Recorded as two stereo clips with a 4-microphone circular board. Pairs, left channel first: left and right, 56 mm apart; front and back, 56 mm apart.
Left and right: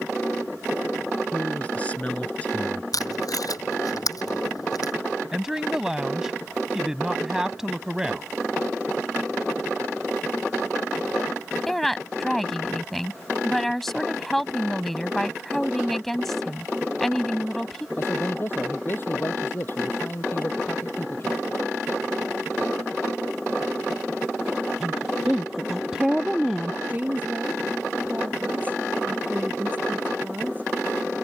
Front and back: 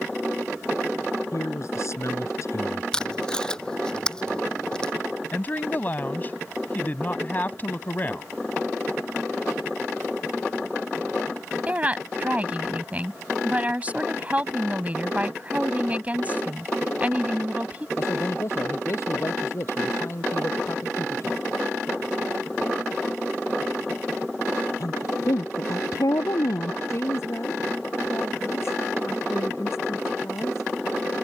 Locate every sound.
1.3 s a man speaking: 25° left
2.9 s tape being pulled: 75° left
5.3 s a woman speaking: 15° right
11.7 s a woman speaking: 170° left
18.0 s a man speaking: 35° left
24.8 s a woman speaking: 5° right
26.9 s a woman speaking: 30° right